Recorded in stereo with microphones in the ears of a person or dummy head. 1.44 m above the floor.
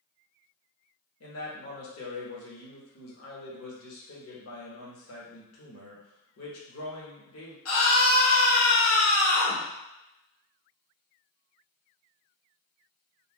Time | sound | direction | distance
1.2 | a man speaking | 70° left (ahead or behind) | 1.0 m
7.7 | a scream | 80° left | 1.3 m